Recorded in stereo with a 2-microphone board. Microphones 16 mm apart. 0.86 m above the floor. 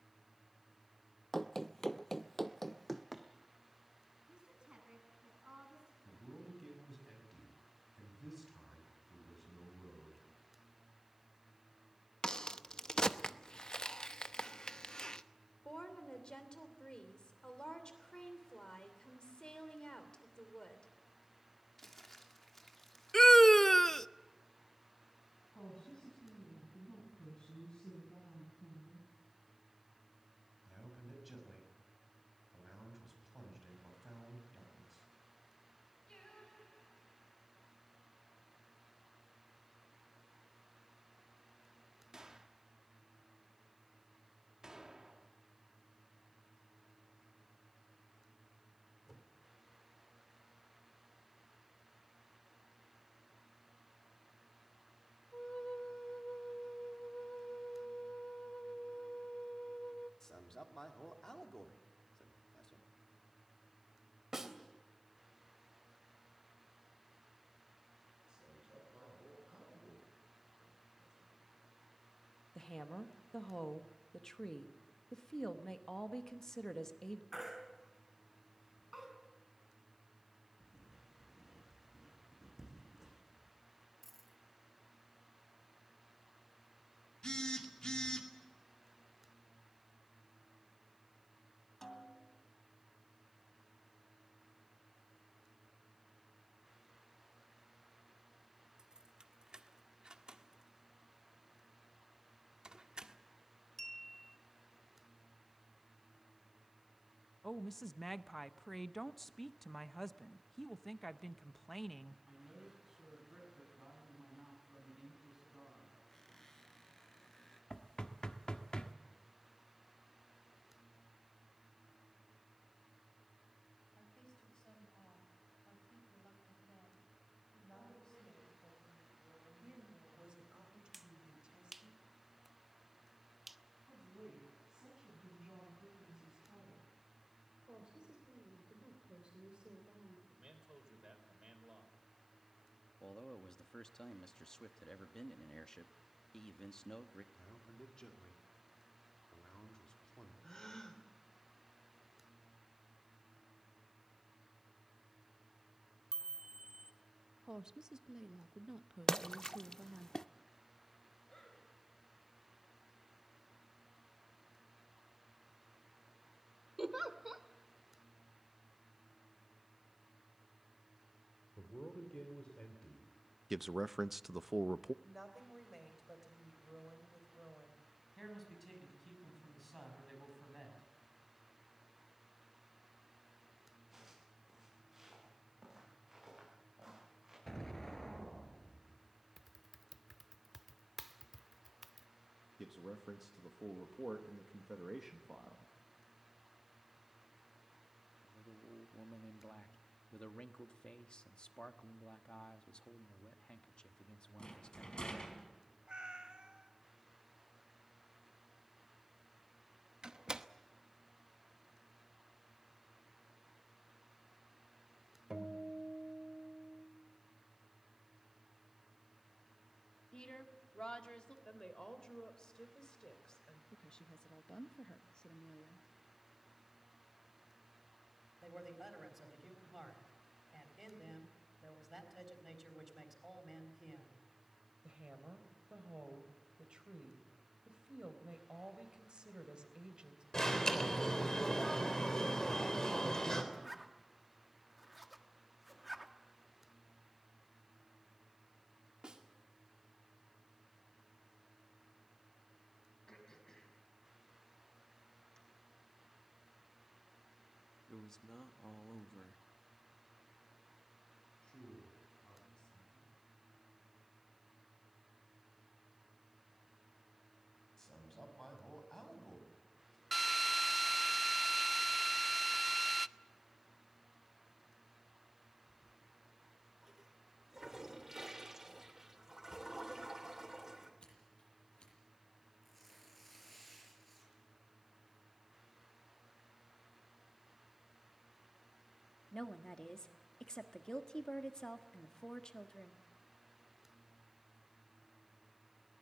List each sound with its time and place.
1.3 s running footsteps: 20° left (ahead or behind), 1.2 m; by 3.2 s 10° left (ahead or behind), 2 m
4.3 s a woman speaking: 80° right, 7.5 m
6.0 s a man speaking: 5° right (ahead or behind), 7 m
12.2 s a crack: 50° left (ahead or behind), 0.8 m
15.7 s a woman speaking: 60° left (ahead or behind), 3 m
21.8 s crumpling: 20° left (ahead or behind), 2.5 m
23.1 s a scream: 20° left (ahead or behind), 0.5 m
25.5 s a woman speaking: 60° left (ahead or behind), 6.5 m
30.6 s a man speaking: 5° right (ahead or behind), 6.5 m
36.1 s singing: 70° left (ahead or behind), 6.5 m
42.1 s a gunshot: 40° right (ahead or behind), 1.9 m
49.1 s a whoosh: centre (ahead or behind), 3.5 m
55.3 s a flute: 70° left (ahead or behind), 0.7 m
60.2 s a man speaking: 35° left (ahead or behind), 2.5 m
64.3 s a snare drum: 30° right (ahead or behind), 3 m
68.3 s a man speaking: 50° right (ahead or behind), 9.5 m
72.5 s a woman speaking: 30° left (ahead or behind), 1.3 m
77.3 s a baby crying: 5° right (ahead or behind), 6 m
80.6 s writing: 20° right (ahead or behind), 10 m
84.0 s a dropped coin: 10° left (ahead or behind), 1.4 m
87.2 s a phone buzzing: 50° left (ahead or behind), 2.5 m
91.8 s a snare drum: 20° left (ahead or behind), 2.5 m
98.8 s keys jangling: 55° right (ahead or behind), 1.2 m
103.8 s a clink: 25° left (ahead or behind), 0.5 m
107.4 s a woman speaking: 10° left (ahead or behind), 0.7 m
112.3 s a man speaking: 30° right (ahead or behind), 6.5 m
116.1 s a squeak: 35° left (ahead or behind), 3 m
117.7 s knocking: 70° left (ahead or behind), 1.2 m
124.0 s a woman speaking: 50° left (ahead or behind), 5.5 m
127.6 s a woman speaking: 35° left (ahead or behind), 5 m
129.6 s a woman speaking: 75° right (ahead or behind), 5 m
130.9 s a finger snap: 10° right (ahead or behind), 0.8 m
133.9 s a woman speaking: 35° right (ahead or behind), 7 m
137.7 s a woman speaking: 75° right (ahead or behind), 3.5 m
140.3 s a man speaking: 45° right (ahead or behind), 4 m
143.0 s a man speaking: 35° left (ahead or behind), 0.9 m
147.3 s a man speaking: 45° left (ahead or behind), 2 m
150.4 s a gasp: 40° left (ahead or behind), 2.5 m
156.1 s a chime: 40° right (ahead or behind), 0.9 m
157.4 s a woman speaking: 45° right (ahead or behind), 0.8 m
159.1 s a splash: 40° left (ahead or behind), 0.5 m
161.3 s a man speaking: 40° left (ahead or behind), 5 m
166.8 s a giggle: 15° right (ahead or behind), 1.3 m
171.6 s a man speaking: 75° left (ahead or behind), 2.5 m
173.5 s a man speaking: 15° right (ahead or behind), 0.5 m
175.0 s a woman speaking: 10° right (ahead or behind), 4 m
178.2 s a man speaking: 5° left (ahead or behind), 6.5 m
183.9 s footsteps: 20° right (ahead or behind), 9.5 m; by 187.4 s 25° right (ahead or behind), 11.5 m
187.5 s an explosion: 25° left (ahead or behind), 3 m
189.4 s typing on a keyboard: 5° right (ahead or behind), 0.5 m
192.6 s a man speaking: 10° right (ahead or behind), 1.4 m
198.2 s a man speaking: 75° left (ahead or behind), 1.1 m
204.4 s a rattle: 70° left (ahead or behind), 4.5 m
205.9 s a cat meowing: 80° right, 2 m
210.0 s a door slam: 55° right (ahead or behind), 1.0 m
215.3 s a guitar: 45° right (ahead or behind), 3.5 m
220.1 s a woman speaking: 65° left (ahead or behind), 2 m
221.4 s a woman speaking: 50° left (ahead or behind), 3 m
223.7 s a woman speaking: 50° left (ahead or behind), 1.0 m
228.4 s a man speaking: 10° right (ahead or behind), 3.5 m
234.8 s a woman speaking: 75° right (ahead or behind), 3.5 m
240.3 s an alarm: 35° left (ahead or behind), 3.5 m
243.5 s a zipper: centre (ahead or behind), 1.6 m
249.0 s a snare drum: 65° right (ahead or behind), 2.5 m
253.1 s throat clearing: 40° left (ahead or behind), 4.5 m
257.9 s a man speaking: 25° left (ahead or behind), 1.1 m
261.4 s a man speaking: 65° left (ahead or behind), 7 m
267.8 s a man speaking: 25° left (ahead or behind), 5 m
270.1 s a drill: centre (ahead or behind), 0.5 m
275.7 s a toilet flushing: 25° right (ahead or behind), 3 m
281.0 s scissors: 85° left, 9.5 m
282.6 s tearing paper: 5° left (ahead or behind), 7.5 m
289.3 s a woman speaking: 55° left (ahead or behind), 1.4 m